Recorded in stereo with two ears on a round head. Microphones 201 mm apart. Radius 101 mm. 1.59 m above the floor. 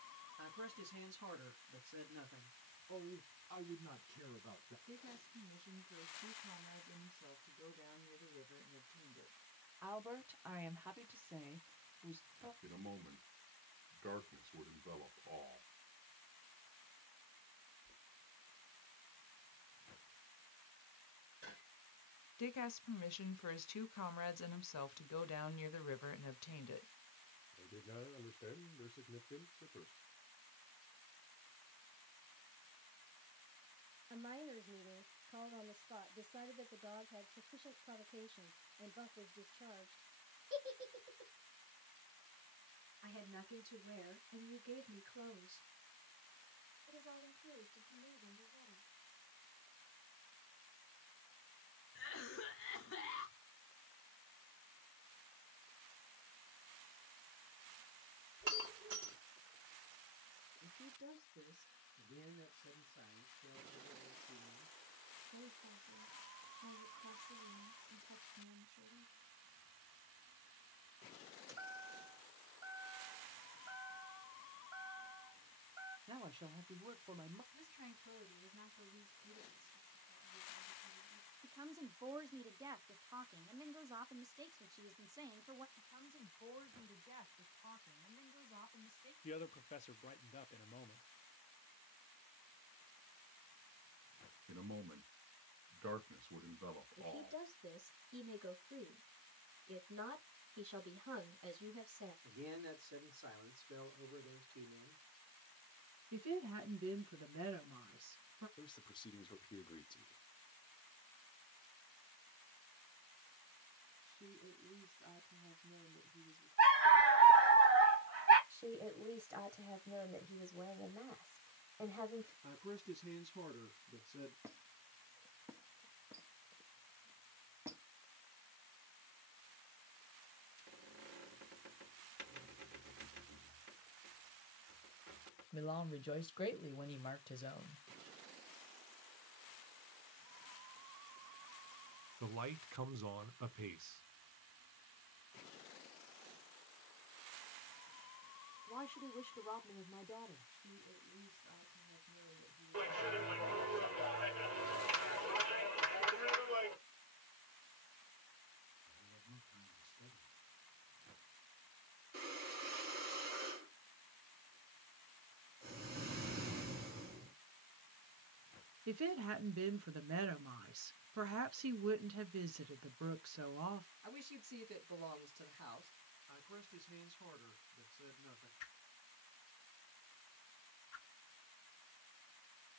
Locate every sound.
0.4 s a man speaking: 70° right (ahead or behind), 2 m
2.9 s a man speaking: 80° right, 1.4 m
4.9 s a woman speaking: 75° right (ahead or behind), 2.0 m
9.8 s a woman speaking: 10° right (ahead or behind), 0.7 m
12.6 s a man speaking: 45° right (ahead or behind), 1.5 m
17.9 s knocking: 50° right (ahead or behind), 2.5 m
22.4 s a woman speaking: 80° left, 0.6 m
27.5 s a man speaking: 20° left (ahead or behind), 0.5 m
34.1 s a woman speaking: 20° right (ahead or behind), 0.7 m
40.5 s a giggle: 65° right (ahead or behind), 1.5 m
43.0 s a woman speaking: 60° right (ahead or behind), 2 m
46.9 s a woman speaking: 50° right (ahead or behind), 1.8 m
52.0 s a cough: 60° left (ahead or behind), 0.7 m
58.4 s breaking glass: 60° right (ahead or behind), 2.5 m
60.6 s a woman speaking: 50° right (ahead or behind), 0.9 m
62.0 s a man speaking: 40° right (ahead or behind), 2.5 m
65.3 s a woman speaking: 65° right (ahead or behind), 2.5 m
71.5 s a chime: 15° right (ahead or behind), 0.7 m
76.1 s a man speaking: 20° right (ahead or behind), 0.8 m
77.5 s a woman speaking: 50° right (ahead or behind), 3 m
81.4 s a woman speaking: 15° right (ahead or behind), 0.6 m
85.8 s a woman speaking: 25° right (ahead or behind), 1.5 m
89.2 s a man speaking: 30° left (ahead or behind), 0.5 m
94.5 s a man speaking: 65° right (ahead or behind), 1.1 m
97.0 s a woman speaking: 70° right (ahead or behind), 2.0 m
102.2 s a man speaking: 75° right (ahead or behind), 3 m
106.1 s a woman speaking: 75° right (ahead or behind), 1.4 m
108.6 s a man speaking: 20° left (ahead or behind), 0.7 m
114.1 s a woman speaking: 80° right, 2 m
116.6 s a dog barking: 65° right (ahead or behind), 3 m
118.5 s a woman speaking: 10° right (ahead or behind), 1.3 m
122.4 s a man speaking: 30° right (ahead or behind), 1.9 m
124.4 s a squeak: 10° right (ahead or behind), 0.6 m
130.6 s a squeak: 45° right (ahead or behind), 3 m
135.5 s a man speaking: 20° left (ahead or behind), 0.8 m
142.2 s a man speaking: 85° right, 0.6 m
148.7 s a woman speaking: 10° left (ahead or behind), 0.6 m
150.5 s a woman speaking: 45° right (ahead or behind), 3 m
152.7 s a clap: 75° right (ahead or behind), 2.5 m
158.9 s a man speaking: 80° right, 2.5 m
162.1 s breathing: 45° right (ahead or behind), 1.2 m
168.9 s a woman speaking: 65° right (ahead or behind), 0.6 m
174.0 s a man speaking: 75° right (ahead or behind), 1.8 m
176.3 s a man speaking: 75° right (ahead or behind), 1.7 m
178.6 s a whoosh: 70° left (ahead or behind), 0.6 m